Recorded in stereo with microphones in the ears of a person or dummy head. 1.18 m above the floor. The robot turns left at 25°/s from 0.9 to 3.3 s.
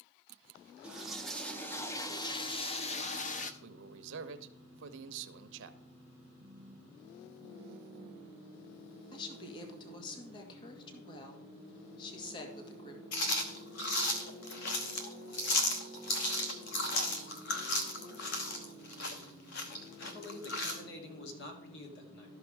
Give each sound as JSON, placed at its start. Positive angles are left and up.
{"t": 0.8, "sound": "a toilet flushing", "azimuth_deg": -175, "distance_m": 0.6}
{"t": 3.6, "sound": "a man speaking", "side_deg": -70, "distance_m": 0.9}
{"t": 6.4, "sound": "a phone buzzing", "side_deg": 55, "distance_m": 2.5}
{"t": 9.1, "sound": "a woman speaking", "side_deg": 30, "distance_m": 1.7}
{"t": 13.1, "sound": "chewing", "side_deg": 60, "distance_m": 1.1}
{"t": 20.0, "sound": "a man speaking", "side_deg": 70, "distance_m": 2.0}